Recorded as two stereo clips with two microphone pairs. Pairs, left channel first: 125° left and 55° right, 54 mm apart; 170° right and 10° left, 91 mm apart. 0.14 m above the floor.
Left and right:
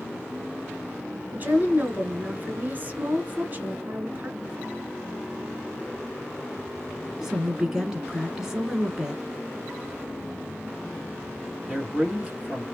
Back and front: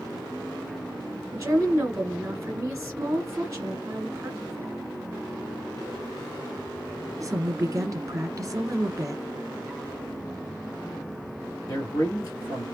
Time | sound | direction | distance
1.3 | a woman speaking | 30° right | 2 m
7.2 | a woman speaking | 15° left | 1.3 m
11.7 | a man speaking | 125° right | 2.5 m